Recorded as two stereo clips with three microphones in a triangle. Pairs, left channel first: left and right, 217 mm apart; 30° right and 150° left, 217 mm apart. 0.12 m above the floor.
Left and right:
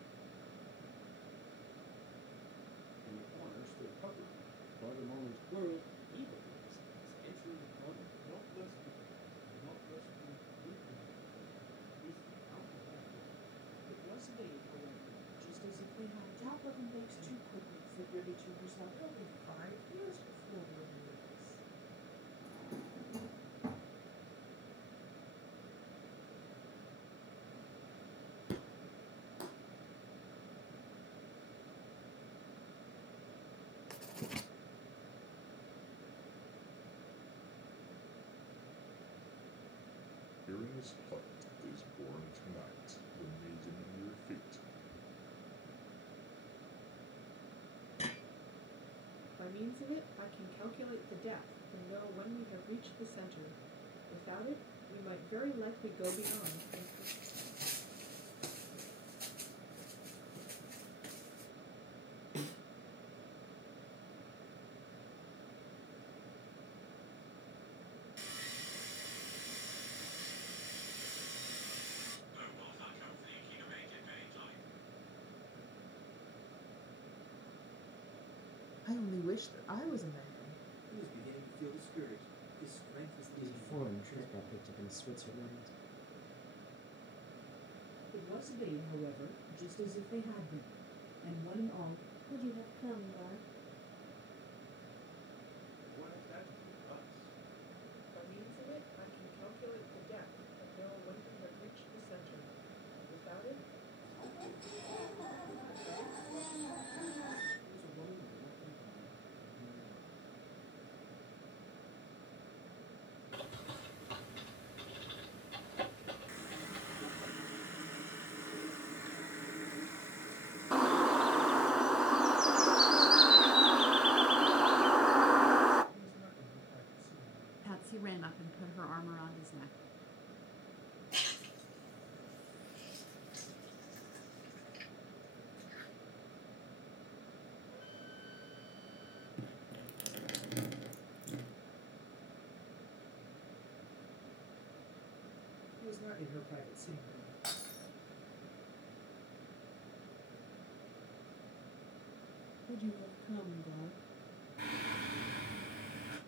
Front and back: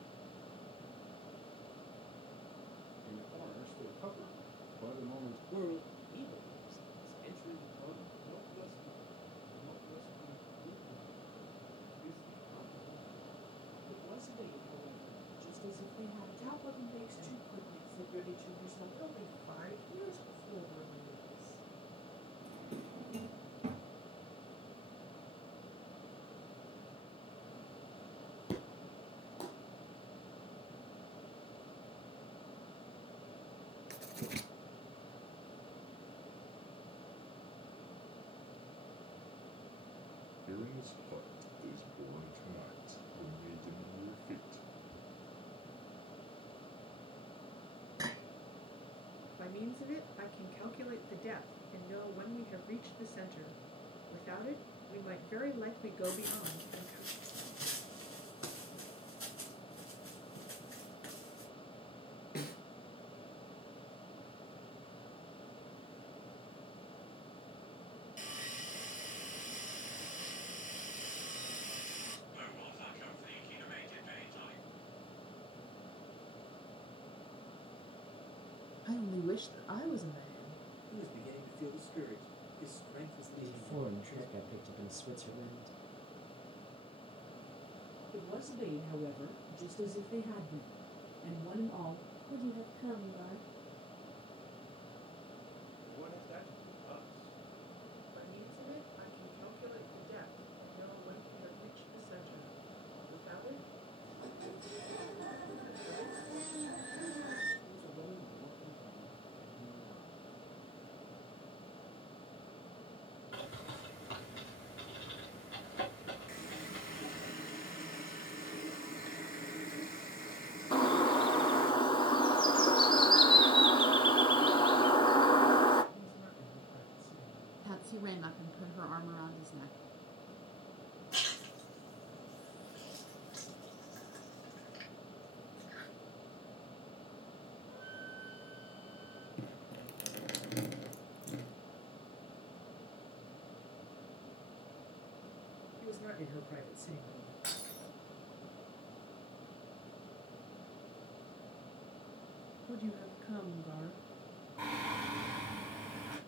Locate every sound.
3.0 s a man speaking: 125° right, 3 m; by 5.4 s 145° right, 2.5 m
5.5 s a man speaking: 70° right, 3.5 m
8.2 s a man speaking: 5° left, 2.5 m
13.9 s a woman speaking: 130° right, 3 m
16.3 s a woman speaking: 75° right, 3 m
18.9 s a woman speaking: 65° right, 6 m
22.4 s a drawer: 155° right, 0.7 m
28.5 s an explosion: 90° right, 2 m
33.9 s writing: 175° left, 1.1 m
40.5 s a man speaking: straight behind, 2.5 m
44.9 s knocking: 95° left, 1.2 m
49.4 s a woman speaking: 35° right, 2.0 m
56.0 s running footsteps: 45° right, 0.7 m
62.4 s a snare drum: 45° right, 1.9 m
68.2 s sawing: 80° right, 1.4 m
72.3 s whispering: 75° right, 3.5 m
78.8 s a woman speaking: 25° left, 1.4 m
80.9 s a man speaking: 80° right, 5 m
83.4 s a woman speaking: 150° left, 1.8 m
88.1 s a woman speaking: 120° right, 3 m
92.3 s a woman speaking: 140° right, 3 m
95.9 s a man speaking: 85° right, 4 m
98.2 s a woman speaking: 140° left, 2.5 m
104.0 s a squeak: 155° left, 2.5 m
107.7 s a man speaking: 105° right, 3 m
113.3 s a bird: 55° right, 4.5 m
116.3 s a running tap: 15° right, 1.3 m
120.7 s a bird: 5° right, 0.7 m
125.9 s a man speaking: 25° right, 4 m
127.6 s a woman speaking: 145° left, 1.1 m
131.1 s a splash: 40° right, 3.5 m
137.7 s a flute: 45° right, 3.5 m
139.4 s dripping: 65° right, 0.9 m
145.8 s a man speaking: 35° right, 3 m
147.4 s breaking glass: 5° left, 4 m
152.7 s a woman speaking: 50° left, 1.5 m
154.6 s singing: 130° right, 5 m